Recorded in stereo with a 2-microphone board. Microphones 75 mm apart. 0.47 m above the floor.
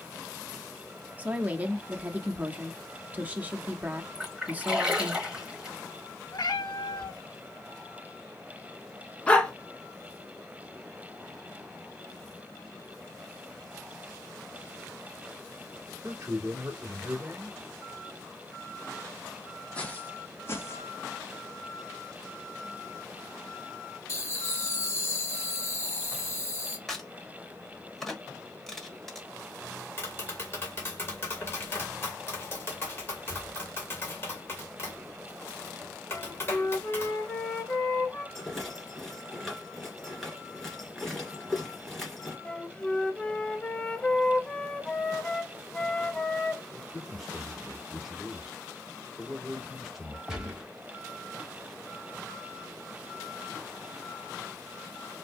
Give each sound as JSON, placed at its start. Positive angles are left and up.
{"t": 1.2, "sound": "a woman speaking", "side_deg": -20, "distance_m": 0.8}
{"t": 4.2, "sound": "a splash", "side_deg": -5, "distance_m": 3.0}
{"t": 6.3, "sound": "a cat meowing", "side_deg": 70, "distance_m": 1.0}
{"t": 9.3, "sound": "a dog barking", "side_deg": 20, "distance_m": 1.0}
{"t": 16.0, "sound": "a man speaking", "side_deg": -25, "distance_m": 1.1}
{"t": 19.8, "sound": "footsteps", "side_deg": 15, "distance_m": 1.2}
{"t": 24.1, "sound": "laughter", "side_deg": 40, "distance_m": 1.3}
{"t": 26.9, "sound": "a crack", "side_deg": 5, "distance_m": 1.3}
{"t": 30.0, "sound": "tapping", "side_deg": 35, "distance_m": 2.0}
{"t": 36.1, "sound": "a flute", "side_deg": 30, "distance_m": 2.0}
{"t": 38.4, "sound": "a rattle", "side_deg": 5, "distance_m": 2.5}
{"t": 42.5, "sound": "a flute", "side_deg": 15, "distance_m": 0.5}
{"t": 46.7, "sound": "a man speaking", "side_deg": 0, "distance_m": 1.7}
{"t": 50.3, "sound": "a gunshot", "side_deg": -10, "distance_m": 1.3}